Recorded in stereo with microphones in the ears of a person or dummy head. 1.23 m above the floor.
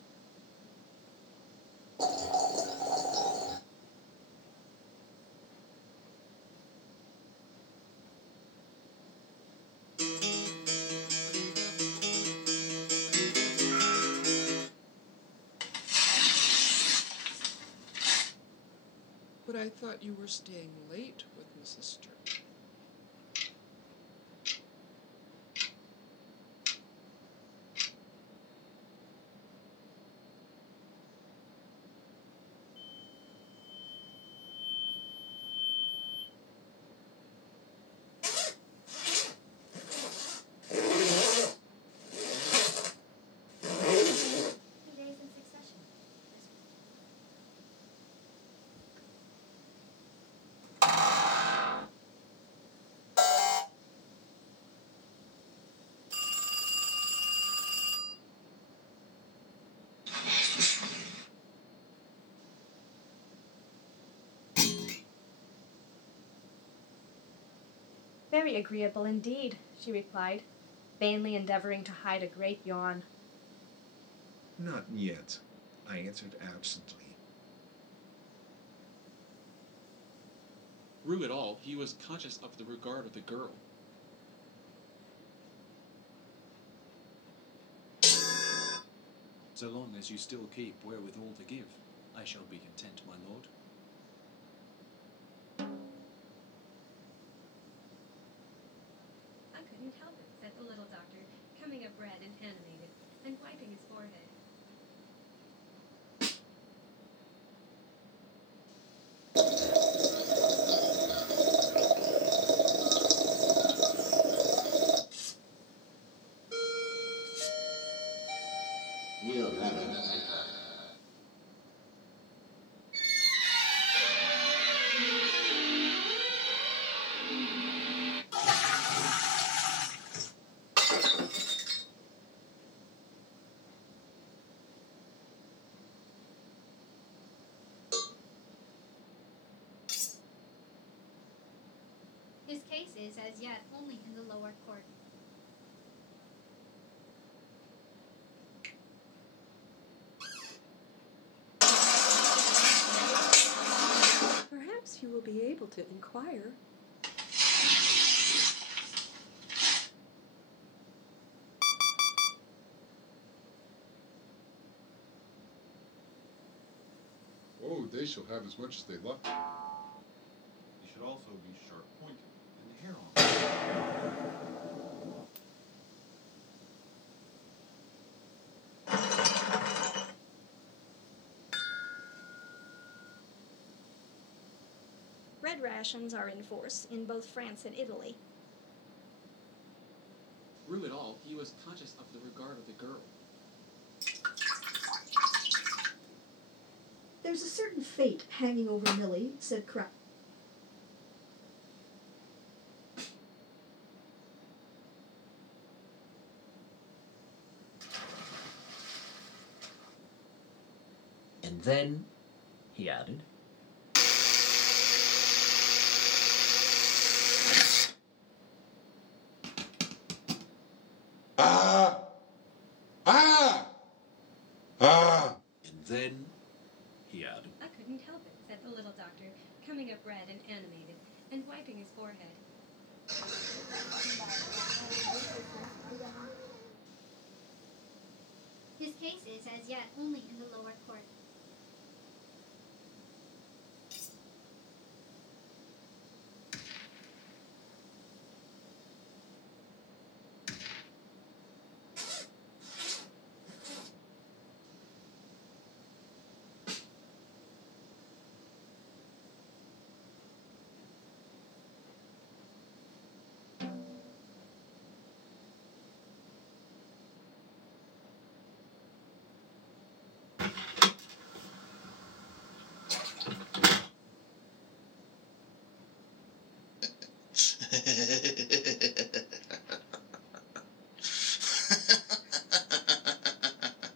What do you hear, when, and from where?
2.0 s boiling: 20° right (ahead or behind), 0.7 m
10.0 s a guitar: 75° right (ahead or behind), 1.4 m
13.7 s a cat meowing: 70° right (ahead or behind), 1.4 m
15.6 s tearing paper: 75° left (ahead or behind), 1.2 m
19.5 s a woman speaking: 40° left (ahead or behind), 0.6 m
22.3 s ticking: 45° left (ahead or behind), 1.1 m
32.8 s an explosion: 30° left (ahead or behind), 1.1 m
38.2 s a zipper: 35° left (ahead or behind), 0.6 m
44.9 s a woman speaking: 85° right, 1.9 m
48.8 s a squeak: 65° right (ahead or behind), 1.5 m
53.2 s an alarm: 65° left (ahead or behind), 1.2 m
56.1 s a phone ringing: 70° right (ahead or behind), 1.7 m
60.1 s a sneeze: 60° right (ahead or behind), 1.8 m
64.6 s a clunk: 75° left (ahead or behind), 1.6 m
68.3 s a woman speaking: 40° left (ahead or behind), 0.6 m
74.6 s a man speaking: 65° right (ahead or behind), 0.7 m
81.0 s a man speaking: 35° right (ahead or behind), 0.5 m
88.0 s a chime: 35° left (ahead or behind), 1.3 m
89.6 s a man speaking: 35° left (ahead or behind), 0.6 m
95.6 s a snare drum: 75° right (ahead or behind), 0.6 m
99.5 s a woman speaking: 50° right (ahead or behind), 1.3 m
106.2 s a snare drum: 65° right (ahead or behind), 1.2 m
109.3 s boiling: 55° right (ahead or behind), 0.6 m
115.1 s tearing paper: 85° left, 1.7 m
116.5 s a doorbell: 15° right (ahead or behind), 1.1 m
122.9 s a squeak: 35° right (ahead or behind), 0.8 m
128.3 s a toilet flushing: 65° left (ahead or behind), 0.6 m
130.8 s breaking glass: 70° right (ahead or behind), 1.8 m
137.9 s a cowbell: 70° right (ahead or behind), 1.1 m
139.9 s cutlery clinking: 55° left (ahead or behind), 1.2 m
142.5 s a woman speaking: 80° left, 1.3 m
148.6 s a finger snap: 60° right (ahead or behind), 1.4 m
150.2 s a cupboard door: 80° right, 2 m
151.6 s a baby crying: 85° left, 1.3 m
154.5 s a woman speaking: 50° left (ahead or behind), 0.5 m
157.0 s tearing paper: 55° right (ahead or behind), 1.5 m
161.6 s an alarm clock: 50° left (ahead or behind), 0.7 m
167.6 s a man speaking: 35° right (ahead or behind), 1.0 m
169.2 s a snare drum: 75° right (ahead or behind), 2 m
170.8 s a man speaking: 80° right, 2 m
173.2 s a gunshot: 5° left (ahead or behind), 0.7 m
175.3 s a ringtone: 5° right (ahead or behind), 0.7 m
178.9 s a rattle: 75° left (ahead or behind), 0.8 m
181.5 s a chime: 70° left (ahead or behind), 0.8 m
185.4 s a woman speaking: 35° left (ahead or behind), 0.6 m
190.7 s a man speaking: 20° right (ahead or behind), 0.7 m
194.0 s dripping: 65° right (ahead or behind), 1.5 m
197.2 s a woman speaking: 50° right (ahead or behind), 0.7 m
198.8 s a pop: 40° left (ahead or behind), 0.9 m
203.0 s a snare drum: 80° right, 1.4 m
207.8 s a splash: 70° right (ahead or behind), 2.5 m
211.4 s a man speaking: 50° left (ahead or behind), 0.6 m
213.9 s a buzzer: 55° left (ahead or behind), 0.6 m
219.4 s a zipper: 35° right (ahead or behind), 0.7 m
221.4 s a scream: 40° left (ahead or behind), 1.0 m
225.6 s a man speaking: 65° left (ahead or behind), 1.0 m
227.6 s a woman speaking: 50° right (ahead or behind), 1.4 m
233.1 s a bird: 15° right (ahead or behind), 0.6 m
238.8 s a woman speaking: 65° right (ahead or behind), 1.9 m
243.9 s cutlery clinking: 40° left (ahead or behind), 1.0 m
246.5 s a gunshot: 65° left (ahead or behind), 0.7 m
252.0 s a zipper: 55° right (ahead or behind), 1.1 m
256.7 s a snare drum: 80° right, 2.0 m
263.6 s a snare drum: 70° right (ahead or behind), 2 m
270.4 s a door slam: 60° right (ahead or behind), 0.6 m
272.9 s a splash: 60° right (ahead or behind), 1.7 m
276.8 s laughter: 50° left (ahead or behind), 0.8 m